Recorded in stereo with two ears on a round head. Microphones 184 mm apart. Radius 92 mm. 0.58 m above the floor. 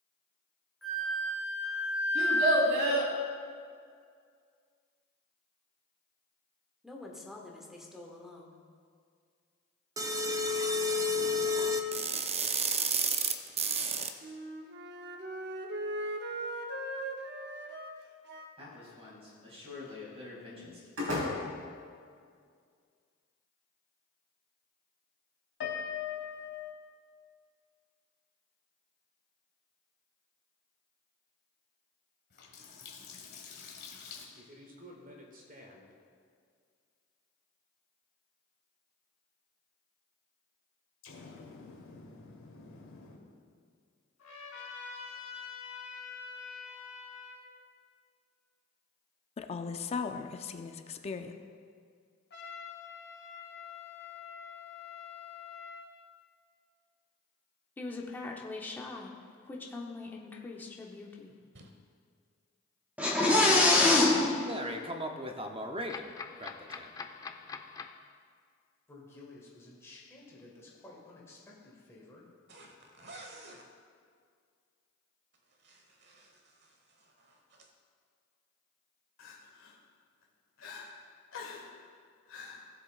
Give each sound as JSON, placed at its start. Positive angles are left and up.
{"t": 0.8, "sound": "a flute", "side_deg": 0, "distance_m": 2.5}
{"t": 2.1, "sound": "a child speaking", "side_deg": -70, "distance_m": 3.0}
{"t": 6.8, "sound": "a woman speaking", "side_deg": 0, "distance_m": 1.4}
{"t": 10.0, "sound": "an alarm", "side_deg": -15, "distance_m": 0.5}
{"t": 11.9, "sound": "crushing", "side_deg": -30, "distance_m": 0.5}
{"t": 14.2, "sound": "a flute", "side_deg": -55, "distance_m": 0.9}
{"t": 18.6, "sound": "a man speaking", "side_deg": -30, "distance_m": 4.0}
{"t": 21.0, "sound": "a door slam", "side_deg": -70, "distance_m": 3.5}
{"t": 25.6, "sound": "a piano", "side_deg": 55, "distance_m": 1.3}
{"t": 32.3, "sound": "a running tap", "side_deg": 55, "distance_m": 1.9}
{"t": 34.4, "sound": "a man speaking", "side_deg": -45, "distance_m": 1.9}
{"t": 41.0, "sound": "an explosion", "side_deg": 70, "distance_m": 2.5}
{"t": 44.2, "sound": "a trumpet", "side_deg": 85, "distance_m": 3.0}
{"t": 49.4, "sound": "a woman speaking", "side_deg": 30, "distance_m": 0.6}
{"t": 52.3, "sound": "a trumpet", "side_deg": 55, "distance_m": 2.5}
{"t": 57.8, "sound": "a woman speaking", "side_deg": 10, "distance_m": 1.3}
{"t": 61.5, "sound": "crumpling", "side_deg": -60, "distance_m": 0.9}
{"t": 63.0, "sound": "a scream", "side_deg": -5, "distance_m": 1.3}
{"t": 64.4, "sound": "a man speaking", "side_deg": -25, "distance_m": 0.8}
{"t": 65.9, "sound": "ticking", "side_deg": 15, "distance_m": 0.5}
{"t": 68.9, "sound": "a man speaking", "side_deg": 15, "distance_m": 2.5}
{"t": 72.5, "sound": "a zipper", "side_deg": -55, "distance_m": 1.1}
{"t": 79.2, "sound": "crying", "side_deg": 70, "distance_m": 2.0}